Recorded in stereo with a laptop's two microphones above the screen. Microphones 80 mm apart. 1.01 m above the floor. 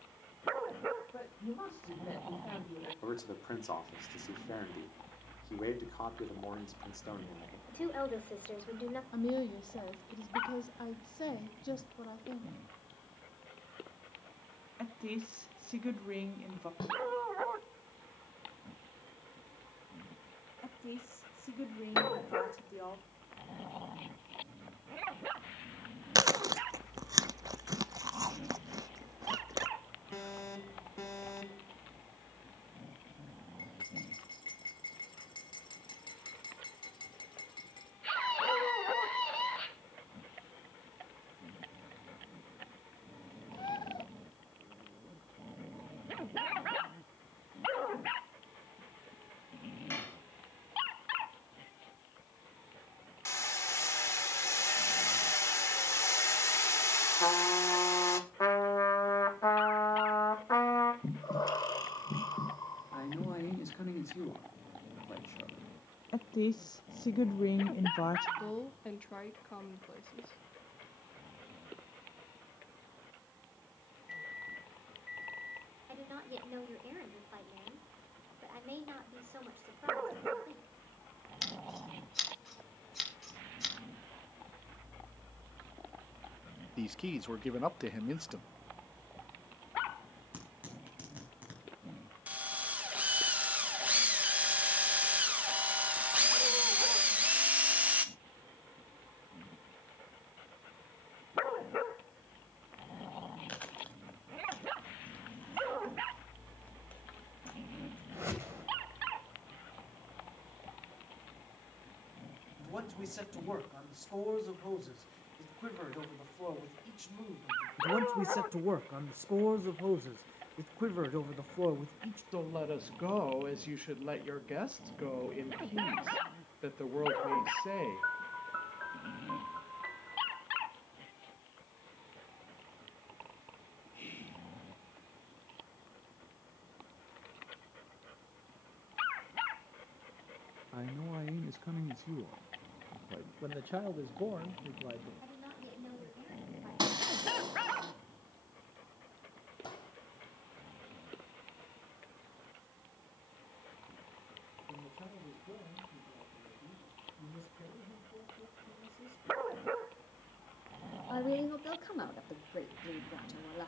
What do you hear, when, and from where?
1.1 s a woman speaking: 25° left (ahead or behind), 5 m
3.0 s a man speaking: 50° left (ahead or behind), 2.5 m
7.7 s a woman speaking: 20° left (ahead or behind), 3 m
9.1 s a woman speaking: 65° left (ahead or behind), 1.5 m
14.8 s a woman speaking: 15° right (ahead or behind), 2.5 m
16.8 s a snare drum: 85° left, 2.5 m
20.6 s a woman speaking: 30° left (ahead or behind), 2.5 m
22.0 s a piano: 45° left (ahead or behind), 3 m
26.1 s chewing: 50° right (ahead or behind), 0.6 m
30.1 s an alarm: 35° left (ahead or behind), 3.5 m
33.6 s cutlery clinking: 80° left, 1.7 m
38.0 s a scream: 15° left (ahead or behind), 7.5 m
43.5 s a bird: 70° left (ahead or behind), 0.6 m
49.9 s dishes clattering: 30° left (ahead or behind), 3 m
53.2 s hammering: 35° left (ahead or behind), 2 m
57.2 s a trumpet: 40° left (ahead or behind), 2.5 m
61.0 s breathing: 55° left (ahead or behind), 3 m
62.9 s a man speaking: 40° left (ahead or behind), 2.5 m
66.1 s a woman speaking: 55° left (ahead or behind), 0.5 m
68.4 s a woman speaking: 15° left (ahead or behind), 1.6 m
74.1 s a microwave: 10° right (ahead or behind), 1.0 m
75.9 s a woman speaking: 30° right (ahead or behind), 4 m
81.4 s scissors: centre (ahead or behind), 5 m
86.8 s a man speaking: 5° right (ahead or behind), 0.9 m
90.3 s tearing paper: 20° right (ahead or behind), 4 m
92.3 s a drill: 20° right (ahead or behind), 1.3 m
103.5 s chewing: 20° left (ahead or behind), 3 m
108.1 s a whoosh: 30° right (ahead or behind), 3 m
112.6 s a man speaking: centre (ahead or behind), 8 m
117.8 s a man speaking: 30° right (ahead or behind), 0.7 m
122.3 s a woman speaking: 15° right (ahead or behind), 1.3 m
127.3 s a piano: 5° right (ahead or behind), 1.5 m
133.9 s whispering: 25° left (ahead or behind), 1.6 m
140.7 s a man speaking: 45° right (ahead or behind), 0.7 m
143.4 s a man speaking: 25° right (ahead or behind), 1.2 m
145.2 s a woman speaking: 30° right (ahead or behind), 7.5 m
146.8 s breaking glass: 65° right (ahead or behind), 2 m
149.6 s a gunshot: 75° left (ahead or behind), 2.5 m
154.7 s a man speaking: 35° left (ahead or behind), 8 m
161.1 s a woman speaking: 55° left (ahead or behind), 1.3 m